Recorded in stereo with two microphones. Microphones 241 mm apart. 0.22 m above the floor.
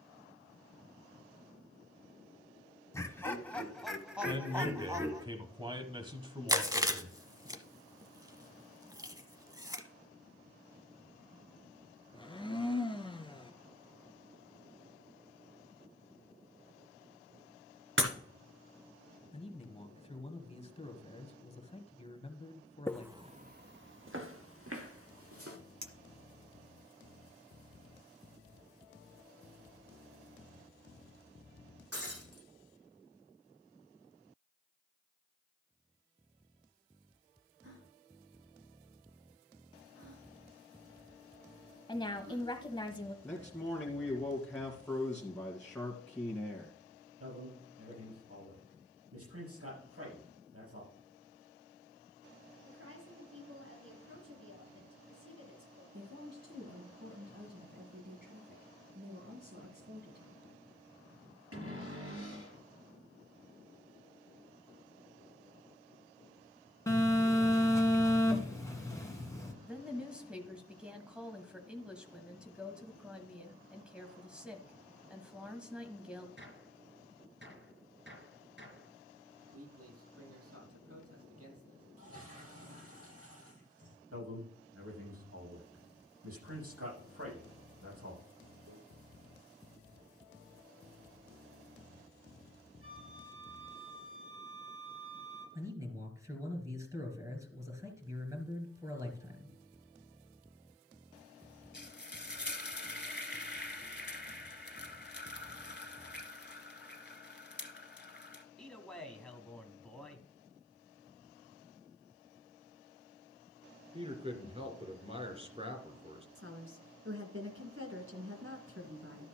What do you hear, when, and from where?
2.9 s laughter: 10° left (ahead or behind), 1.3 m; by 5.2 s 15° right (ahead or behind), 1.5 m
4.2 s a man speaking: 20° right (ahead or behind), 1.0 m
6.5 s chewing: 15° right (ahead or behind), 0.9 m
12.1 s a blender: 20° left (ahead or behind), 0.7 m
18.0 s breaking glass: 55° right (ahead or behind), 2.0 m
19.3 s a man speaking: 25° left (ahead or behind), 1.2 m
22.9 s footsteps: 10° left (ahead or behind), 0.7 m; by 25.6 s 70° right (ahead or behind), 3.5 m
25.8 s a clink: 25° right (ahead or behind), 1.1 m
31.9 s breaking glass: 80° right, 5.5 m
37.6 s a gasp: 75° right (ahead or behind), 3.5 m
41.9 s a woman speaking: 20° left (ahead or behind), 1.1 m
43.2 s a man speaking: 5° left (ahead or behind), 2.0 m
47.2 s a man speaking: 70° right (ahead or behind), 6 m
52.6 s a woman speaking: 65° right (ahead or behind), 6 m
55.9 s a woman speaking: 50° right (ahead or behind), 2.5 m
61.5 s a cupboard door: 75° right (ahead or behind), 5 m
66.9 s a phone buzzing: 15° left (ahead or behind), 1.9 m
69.6 s a woman speaking: 5° right (ahead or behind), 1.3 m
76.4 s a gunshot: 50° right (ahead or behind), 3.5 m
79.5 s a man speaking: 80° right, 6 m
82.0 s a toilet flushing: 80° right, 4.5 m
84.1 s a man speaking: 80° right, 6.5 m
88.7 s a microwave: 70° right (ahead or behind), 4 m
92.8 s a flute: 75° right (ahead or behind), 5.5 m
95.5 s a man speaking: 15° right (ahead or behind), 2.5 m
101.7 s frying: 45° left (ahead or behind), 1.2 m
108.6 s a man speaking: 5° left (ahead or behind), 1.3 m
113.9 s a man speaking: 25° right (ahead or behind), 2.5 m
116.3 s a woman speaking: 60° right (ahead or behind), 2 m